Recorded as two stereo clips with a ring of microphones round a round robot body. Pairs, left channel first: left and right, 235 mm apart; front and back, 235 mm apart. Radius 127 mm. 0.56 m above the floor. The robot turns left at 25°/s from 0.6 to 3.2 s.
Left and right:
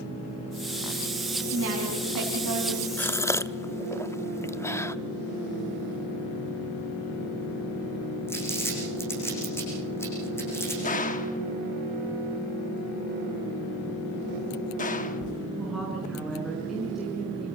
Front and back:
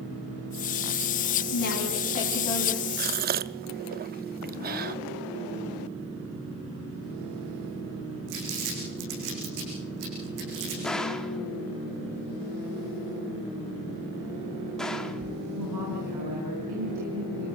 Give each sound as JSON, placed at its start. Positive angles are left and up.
{"t": 1.5, "sound": "a woman speaking", "azimuth_deg": -40, "distance_m": 3.5}
{"t": 3.0, "sound": "a gasp", "azimuth_deg": 170, "distance_m": 0.5}
{"t": 8.3, "sound": "crumpling", "azimuth_deg": 170, "distance_m": 10.0}
{"t": 10.8, "sound": "a gunshot", "azimuth_deg": 85, "distance_m": 1.2}
{"t": 15.6, "sound": "a woman speaking", "azimuth_deg": 180, "distance_m": 5.0}